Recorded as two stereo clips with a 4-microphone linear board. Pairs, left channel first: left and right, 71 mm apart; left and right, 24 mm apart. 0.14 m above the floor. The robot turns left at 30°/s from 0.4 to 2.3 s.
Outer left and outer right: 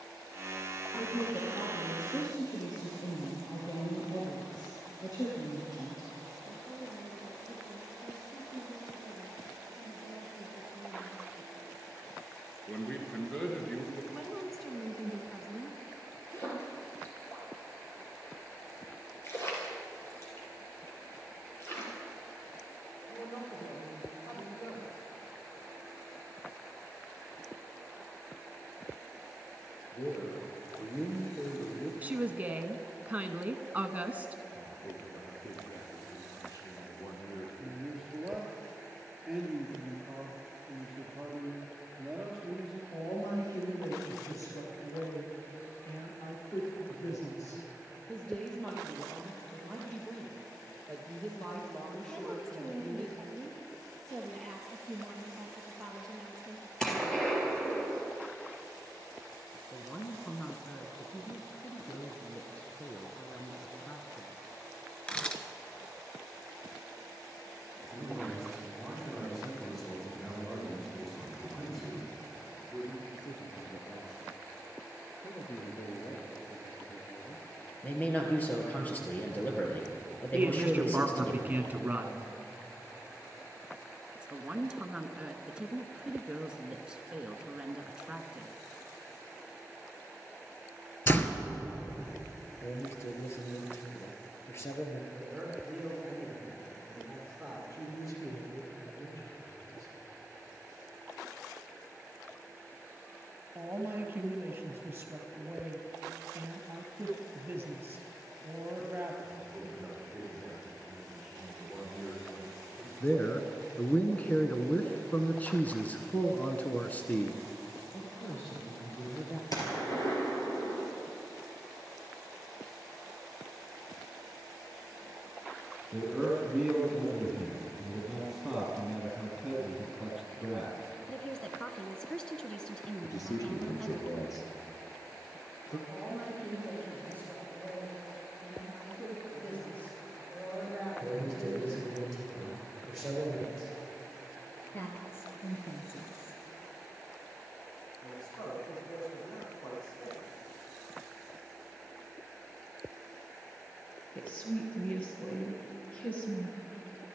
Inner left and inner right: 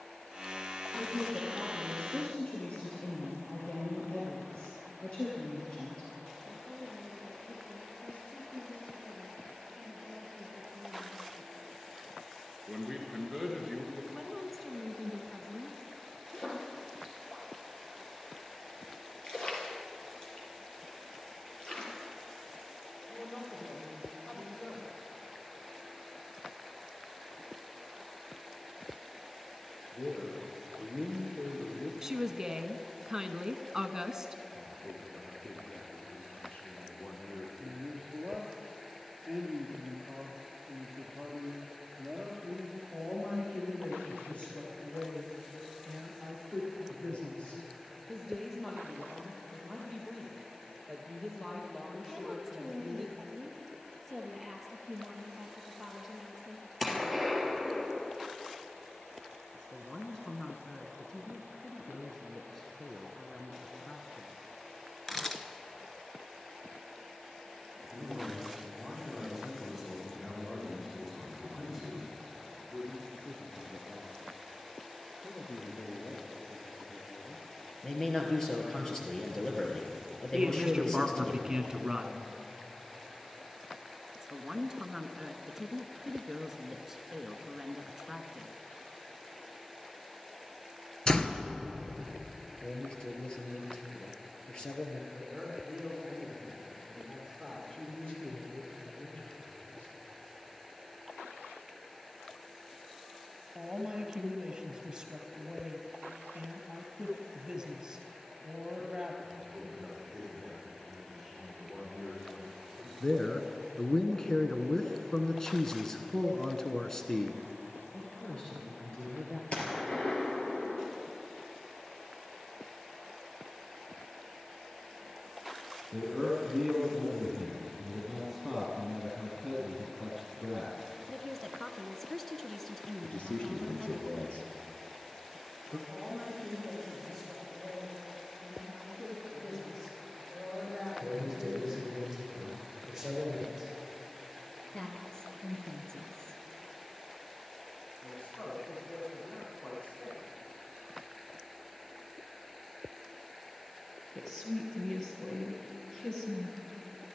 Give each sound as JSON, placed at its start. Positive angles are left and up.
{"t": 0.9, "sound": "a woman speaking", "azimuth_deg": 115, "distance_m": 3.5}
{"t": 6.5, "sound": "a woman speaking", "side_deg": 80, "distance_m": 5.0}
{"t": 12.7, "sound": "a man speaking", "side_deg": 10, "distance_m": 2.0}
{"t": 14.1, "sound": "a woman speaking", "side_deg": 5, "distance_m": 1.8}
{"t": 16.3, "sound": "a splash", "side_deg": 40, "distance_m": 3.5}
{"t": 23.1, "sound": "a man speaking", "side_deg": 55, "distance_m": 4.5}
{"t": 29.9, "sound": "a man speaking", "side_deg": 35, "distance_m": 3.5}
{"t": 32.0, "sound": "a woman speaking", "side_deg": -20, "distance_m": 1.1}
{"t": 34.5, "sound": "a man speaking", "side_deg": 60, "distance_m": 3.5}
{"t": 37.6, "sound": "a man speaking", "side_deg": -5, "distance_m": 2.0}
{"t": 42.9, "sound": "a woman speaking", "side_deg": 55, "distance_m": 7.0}
{"t": 48.1, "sound": "a woman speaking", "side_deg": 15, "distance_m": 4.0}
{"t": 52.1, "sound": "a woman speaking", "side_deg": 5, "distance_m": 3.0}
{"t": 56.8, "sound": "a gunshot", "side_deg": 10, "distance_m": 3.5}
{"t": 59.5, "sound": "a woman speaking", "side_deg": 20, "distance_m": 1.3}
{"t": 65.1, "sound": "a camera shutter", "side_deg": 15, "distance_m": 1.3}
{"t": 67.8, "sound": "a man speaking", "side_deg": 5, "distance_m": 6.5}
{"t": 73.0, "sound": "a man speaking", "side_deg": 65, "distance_m": 3.0}
{"t": 77.8, "sound": "a man speaking", "side_deg": 25, "distance_m": 3.0}
{"t": 80.3, "sound": "a man speaking", "side_deg": -25, "distance_m": 1.5}
{"t": 84.2, "sound": "a woman speaking", "side_deg": -15, "distance_m": 1.2}
{"t": 91.1, "sound": "a door slam", "side_deg": 30, "distance_m": 1.6}
{"t": 92.6, "sound": "a man speaking", "side_deg": 40, "distance_m": 2.5}
{"t": 95.1, "sound": "a man speaking", "side_deg": 0, "distance_m": 6.5}
{"t": 97.7, "sound": "a man speaking", "side_deg": 50, "distance_m": 4.5}
{"t": 103.5, "sound": "a woman speaking", "side_deg": -25, "distance_m": 2.5}
{"t": 109.2, "sound": "a man speaking", "side_deg": 0, "distance_m": 7.5}
{"t": 113.0, "sound": "a man speaking", "side_deg": 25, "distance_m": 1.2}
{"t": 117.9, "sound": "a woman speaking", "side_deg": 35, "distance_m": 3.0}
{"t": 119.5, "sound": "a gunshot", "side_deg": 60, "distance_m": 3.5}
{"t": 125.9, "sound": "a man speaking", "side_deg": -5, "distance_m": 4.0}
{"t": 131.1, "sound": "a woman speaking", "side_deg": 15, "distance_m": 1.4}
{"t": 133.0, "sound": "a man speaking", "side_deg": 55, "distance_m": 3.0}
{"t": 135.9, "sound": "a woman speaking", "side_deg": 20, "distance_m": 7.0}
{"t": 141.0, "sound": "a man speaking", "side_deg": 0, "distance_m": 6.0}
{"t": 144.7, "sound": "a woman speaking", "side_deg": 35, "distance_m": 2.5}
{"t": 148.0, "sound": "a man speaking", "side_deg": 75, "distance_m": 7.5}
{"t": 154.2, "sound": "a woman speaking", "side_deg": 20, "distance_m": 2.5}